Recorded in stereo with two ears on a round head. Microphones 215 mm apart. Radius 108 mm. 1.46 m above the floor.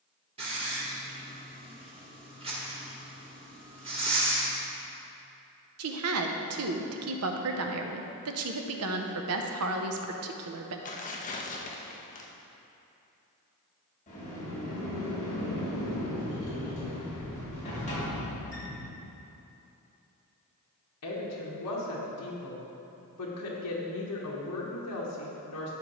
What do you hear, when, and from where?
0.4 s a hiss: 25° right (ahead or behind), 1.5 m
5.8 s a woman speaking: 65° right (ahead or behind), 0.7 m
10.8 s tearing paper: 35° left (ahead or behind), 0.8 m
14.1 s a sliding door: 35° left (ahead or behind), 3 m
21.0 s a woman speaking: 75° left (ahead or behind), 1.2 m